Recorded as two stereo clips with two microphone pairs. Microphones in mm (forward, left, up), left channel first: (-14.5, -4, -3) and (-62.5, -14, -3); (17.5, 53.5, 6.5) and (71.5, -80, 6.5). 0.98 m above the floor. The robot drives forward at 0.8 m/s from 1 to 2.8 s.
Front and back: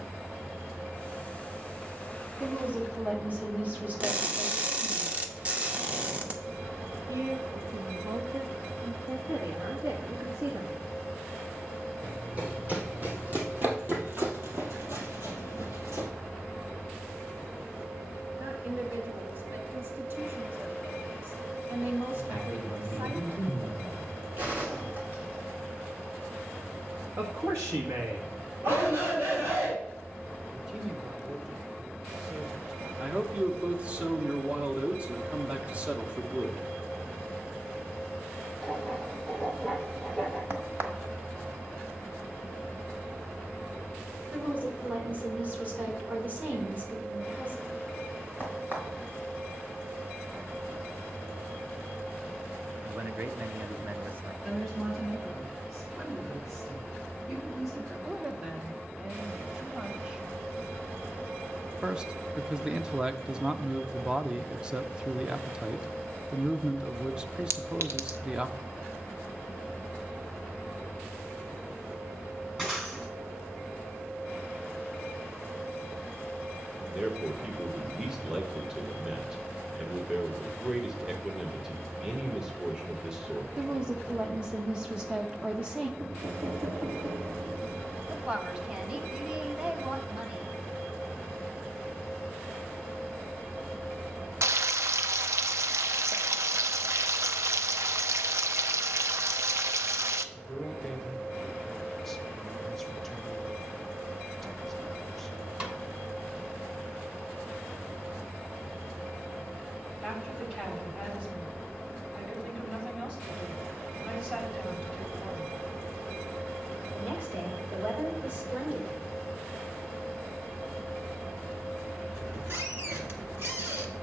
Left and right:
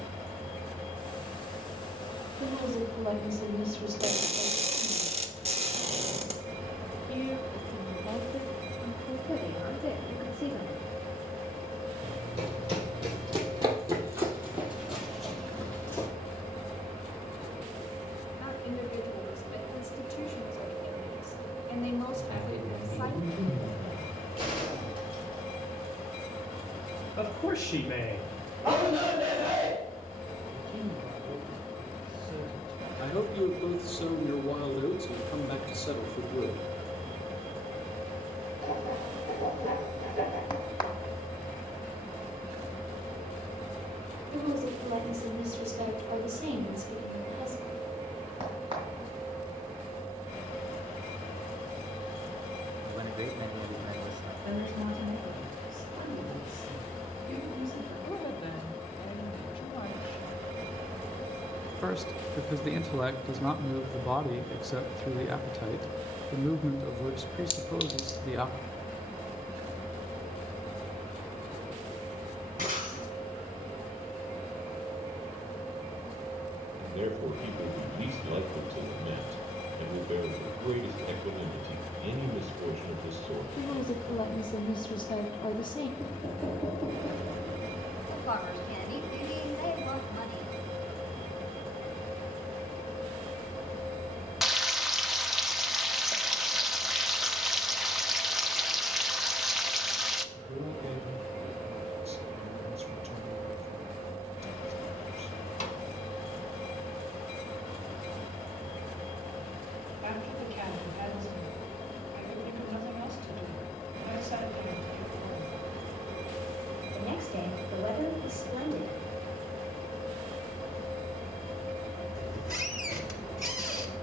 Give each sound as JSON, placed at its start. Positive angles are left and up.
{"t": 2.4, "sound": "a woman speaking", "azimuth_deg": -105, "distance_m": 2.0}
{"t": 4.0, "sound": "crushing", "azimuth_deg": -110, "distance_m": 1.0}
{"t": 7.1, "sound": "a woman speaking", "azimuth_deg": -165, "distance_m": 0.9}
{"t": 9.3, "sound": "a woman speaking", "azimuth_deg": -175, "distance_m": 1.6}
{"t": 12.0, "sound": "running footsteps", "azimuth_deg": -105, "distance_m": 3.0}
{"t": 18.4, "sound": "a woman speaking", "azimuth_deg": 155, "distance_m": 2.0}
{"t": 22.1, "sound": "a man speaking", "azimuth_deg": -125, "distance_m": 3.0}
{"t": 24.4, "sound": "a gunshot", "azimuth_deg": -120, "distance_m": 3.0}
{"t": 27.2, "sound": "a man speaking", "azimuth_deg": 180, "distance_m": 1.2}
{"t": 28.6, "sound": "a shout", "azimuth_deg": -140, "distance_m": 3.5}
{"t": 30.5, "sound": "a man speaking", "azimuth_deg": -100, "distance_m": 1.0}
{"t": 33.0, "sound": "a man speaking", "azimuth_deg": 140, "distance_m": 1.0}
{"t": 38.6, "sound": "writing", "azimuth_deg": -80, "distance_m": 3.5}
{"t": 40.5, "sound": "a crack", "azimuth_deg": 165, "distance_m": 1.4}
{"t": 44.3, "sound": "a woman speaking", "azimuth_deg": -110, "distance_m": 3.0}
{"t": 48.4, "sound": "a crack", "azimuth_deg": -120, "distance_m": 3.0}
{"t": 52.8, "sound": "a man speaking", "azimuth_deg": -125, "distance_m": 0.7}
{"t": 54.4, "sound": "a woman speaking", "azimuth_deg": -90, "distance_m": 5.0}
{"t": 58.0, "sound": "a woman speaking", "azimuth_deg": 135, "distance_m": 0.9}
{"t": 61.8, "sound": "a man speaking", "azimuth_deg": -145, "distance_m": 0.5}
{"t": 67.5, "sound": "a clink", "azimuth_deg": 165, "distance_m": 0.6}
{"t": 72.6, "sound": "breaking glass", "azimuth_deg": -90, "distance_m": 4.5}
{"t": 76.8, "sound": "a man speaking", "azimuth_deg": -95, "distance_m": 1.0}
{"t": 83.6, "sound": "a woman speaking", "azimuth_deg": 145, "distance_m": 0.7}
{"t": 86.0, "sound": "knocking", "azimuth_deg": -165, "distance_m": 1.4}
{"t": 88.1, "sound": "a woman speaking", "azimuth_deg": 125, "distance_m": 1.2}
{"t": 94.4, "sound": "frying", "azimuth_deg": -150, "distance_m": 0.5}
{"t": 100.3, "sound": "a man speaking", "azimuth_deg": -75, "distance_m": 0.8}
{"t": 105.6, "sound": "a snare drum", "azimuth_deg": 130, "distance_m": 1.1}
{"t": 110.0, "sound": "a woman speaking", "azimuth_deg": -95, "distance_m": 3.0}
{"t": 116.9, "sound": "a woman speaking", "azimuth_deg": -115, "distance_m": 4.0}
{"t": 122.1, "sound": "a squeak", "azimuth_deg": 170, "distance_m": 1.6}